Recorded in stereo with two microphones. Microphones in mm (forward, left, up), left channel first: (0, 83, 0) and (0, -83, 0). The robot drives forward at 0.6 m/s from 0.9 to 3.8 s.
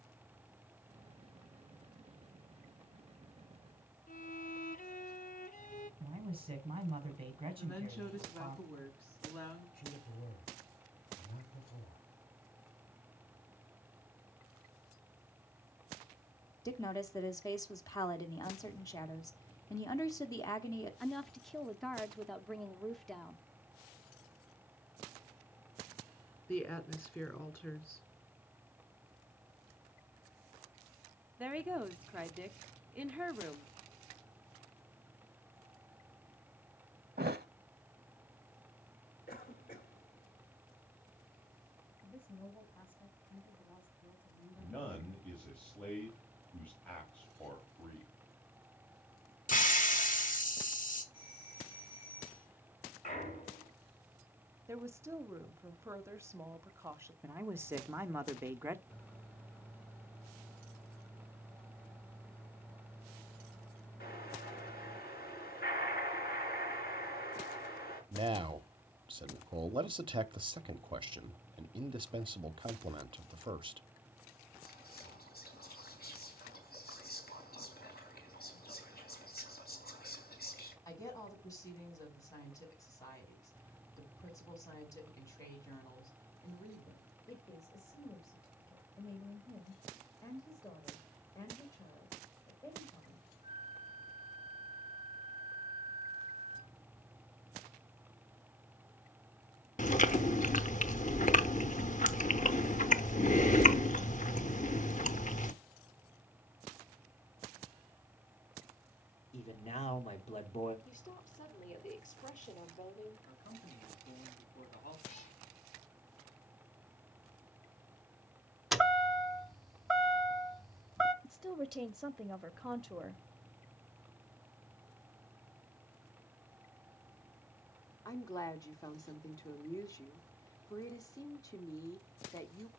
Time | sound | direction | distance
4.1 | a violin | 55° left (ahead or behind) | 0.6 m
6.0 | a man speaking | 30° right (ahead or behind) | 3.5 m
7.6 | a woman speaking | 10° left (ahead or behind) | 5 m
9.8 | a man speaking | 60° left (ahead or behind) | 2 m
16.6 | a woman speaking | 20° left (ahead or behind) | 1.3 m
21.0 | a woman speaking | centre (ahead or behind) | 0.7 m
26.5 | a woman speaking | 10° left (ahead or behind) | 1.1 m
31.4 | a woman speaking | 10° right (ahead or behind) | 0.7 m
37.2 | a thud | 75° right (ahead or behind) | 0.8 m
39.3 | a cough | 60° left (ahead or behind) | 2 m
42.0 | a woman speaking | 10° left (ahead or behind) | 3 m
44.5 | a man speaking | 10° left (ahead or behind) | 3 m
49.5 | a hiss | 50° left (ahead or behind) | 1.5 m
51.1 | a doorbell | 30° right (ahead or behind) | 4 m
53.0 | a clunk | 45° left (ahead or behind) | 1.8 m
54.7 | a woman speaking | 15° right (ahead or behind) | 0.7 m
57.2 | a man speaking | 15° right (ahead or behind) | 0.7 m
58.9 | a microwave | 5° left (ahead or behind) | 1.4 m
64.0 | an explosion | 70° left (ahead or behind) | 3 m
68.1 | a man speaking | 30° right (ahead or behind) | 0.7 m
74.6 | whispering | 70° left (ahead or behind) | 4 m
80.8 | a woman speaking | 20° left (ahead or behind) | 5 m
87.3 | a woman speaking | 20° left (ahead or behind) | 2 m
93.4 | a flute | 55° left (ahead or behind) | 3.5 m
99.8 | chewing | 50° left (ahead or behind) | 0.8 m
109.3 | a man speaking | 45° left (ahead or behind) | 1.6 m
110.8 | a woman speaking | 50° left (ahead or behind) | 1.5 m
113.3 | a man speaking | 65° left (ahead or behind) | 3 m
115.1 | a cat meowing | 50° left (ahead or behind) | 1.6 m
118.7 | a chime | centre (ahead or behind) | 0.7 m
121.2 | a woman speaking | centre (ahead or behind) | 0.7 m
128.1 | a woman speaking | 20° left (ahead or behind) | 1.0 m